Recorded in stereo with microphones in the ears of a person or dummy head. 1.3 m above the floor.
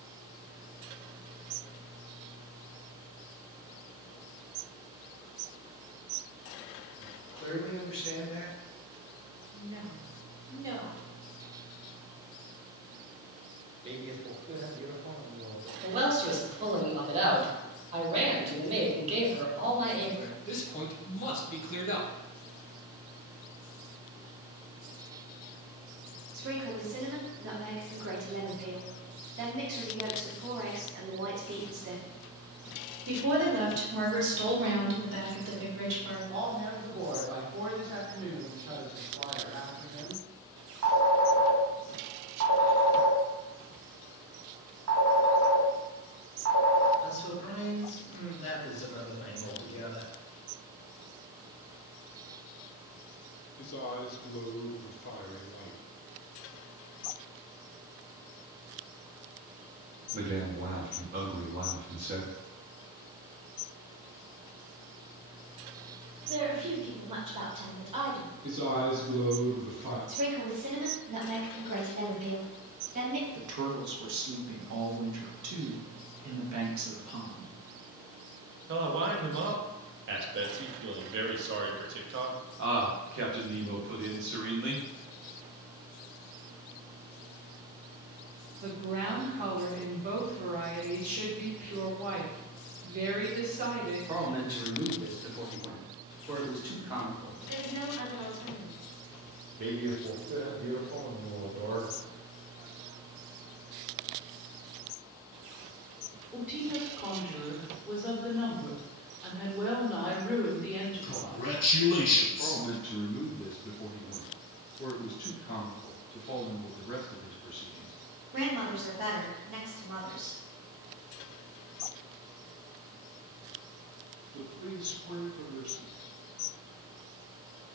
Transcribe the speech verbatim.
Does everybody understand that? No. No. Whilst she was pulling of it out, I ran to the maid and gave her all my anger. This point must be cleared up. Three quarters cinnamon, nutmeg, and grated lemon peel. Then mix with the yolks of four eggs and the whites beaten stiff. Before they left, Margaret stole round to the back of the vicarage farm. All hands aboard. By four this afternoon, shouted the squire after him. As for brains, that is another thing altogether. His eyes glowed with fiery light. Madame laughed an ugly laugh and said, "There are few people much about town that I do." His eyes glowed with fire. Sprinkle with cinnamon, nutmeg, and grated lemon peel. Then mix. The turtles were sleeping all winter, too, in the banks of the pond. "Shall I wind him up?" asked Betsy, feeling very sorry for Tik-Tok. "Ah," Captain Nemo put in serenely. The ground color in both varieties should be pure white. Very decided. Carl meant to remove this before he went, for it was too comical. There is no other alternative. Maybe it will fit beautiful and a little dark. Ultina's conjurer was of the number and had well nigh ruined the enterprise. Congratulations! Carl meant to remove this before he went, for it was too comical to fall in with the rest of his proceedings. Grandmothers are better next to mothers. So please pray for mercy.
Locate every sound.
7.0 s a man speaking: 30° left (ahead or behind), 0.6 m
9.5 s a woman speaking: 15° right (ahead or behind), 0.7 m
13.8 s a man speaking: 30° right (ahead or behind), 0.7 m
15.8 s a man speaking: 35° right (ahead or behind), 1.0 m
20.4 s a man speaking: 40° left (ahead or behind), 0.9 m
26.3 s a woman speaking: 65° right (ahead or behind), 0.9 m
33.1 s a woman speaking: 65° right (ahead or behind), 1.1 m
36.3 s a man speaking: 60° right (ahead or behind), 0.9 m
40.8 s a phone ringing: 70° right (ahead or behind), 0.9 m
47.0 s a man speaking: 35° left (ahead or behind), 0.7 m
53.6 s a man speaking: 50° left (ahead or behind), 0.6 m
60.1 s a man speaking: 40° right (ahead or behind), 0.5 m
66.3 s a woman speaking: 30° right (ahead or behind), 0.8 m
68.4 s a man speaking: 30° right (ahead or behind), 1.3 m
70.1 s a woman speaking: 40° right (ahead or behind), 1.4 m
73.3 s a woman speaking: 80° right, 0.6 m
78.7 s a man speaking: 55° right (ahead or behind), 0.7 m
82.6 s a man speaking: 60° right (ahead or behind), 0.7 m
88.6 s a woman speaking: 45° right (ahead or behind), 0.8 m
94.1 s a man speaking: 20° right (ahead or behind), 0.8 m
97.5 s a woman speaking: 85° right, 1.1 m
99.6 s a man speaking: 45° right (ahead or behind), 0.9 m
106.3 s a woman speaking: 5° right (ahead or behind), 0.8 m
111.0 s a man speaking: 45° left (ahead or behind), 1.1 m
112.4 s a man speaking: 40° left (ahead or behind), 0.7 m
118.3 s a woman speaking: 85° right, 1.0 m
124.3 s a man speaking: 40° right (ahead or behind), 1.3 m